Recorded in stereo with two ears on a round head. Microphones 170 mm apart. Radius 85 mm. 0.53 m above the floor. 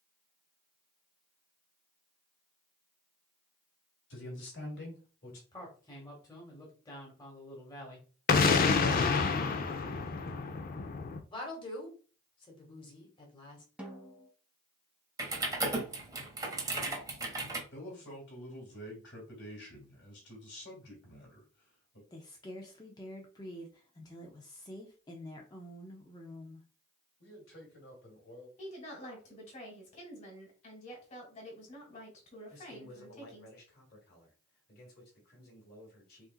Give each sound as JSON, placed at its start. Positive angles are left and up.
{"t": 4.1, "sound": "a man speaking", "side_deg": 65, "distance_m": 2.5}
{"t": 5.5, "sound": "a man speaking", "side_deg": 20, "distance_m": 1.5}
{"t": 8.3, "sound": "an explosion", "side_deg": 50, "distance_m": 0.5}
{"t": 11.3, "sound": "a woman speaking", "side_deg": 25, "distance_m": 1.6}
{"t": 13.8, "sound": "a snare drum", "side_deg": -5, "distance_m": 1.0}
{"t": 15.2, "sound": "typing on a keyboard", "side_deg": -20, "distance_m": 1.3}
{"t": 17.7, "sound": "a man speaking", "side_deg": 60, "distance_m": 3.0}
{"t": 22.1, "sound": "a woman speaking", "side_deg": 20, "distance_m": 0.7}
{"t": 27.2, "sound": "a man speaking", "side_deg": 70, "distance_m": 2.5}
{"t": 28.6, "sound": "a woman speaking", "side_deg": 35, "distance_m": 2.0}
{"t": 32.5, "sound": "a man speaking", "side_deg": 50, "distance_m": 2.5}